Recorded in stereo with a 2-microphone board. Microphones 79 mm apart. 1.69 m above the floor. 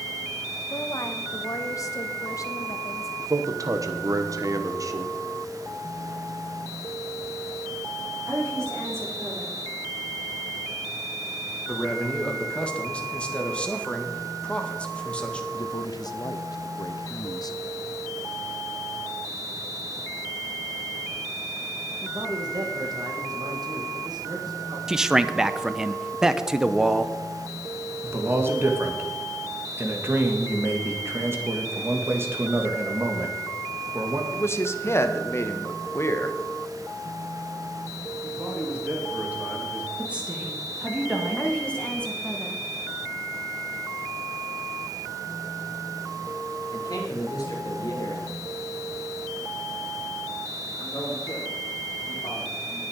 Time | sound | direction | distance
0.7 | a woman speaking | 45° left (ahead or behind) | 1.2 m
3.2 | a man speaking | 45° right (ahead or behind) | 1.3 m
8.3 | a woman speaking | 40° right (ahead or behind) | 5 m
11.7 | a man speaking | 15° left (ahead or behind) | 1.8 m
15.5 | a man speaking | 55° left (ahead or behind) | 0.8 m
22.0 | a man speaking | 60° right (ahead or behind) | 1.7 m
24.9 | a man speaking | 5° right (ahead or behind) | 0.6 m
28.0 | a man speaking | 30° right (ahead or behind) | 1.9 m
34.3 | a man speaking | 35° left (ahead or behind) | 1.1 m
38.2 | a man speaking | 15° right (ahead or behind) | 3 m
40.0 | a woman speaking | 15° right (ahead or behind) | 2.5 m
41.4 | a woman speaking | 15° left (ahead or behind) | 2 m
46.7 | a man speaking | 55° left (ahead or behind) | 6 m
50.7 | a man speaking | 60° left (ahead or behind) | 2.5 m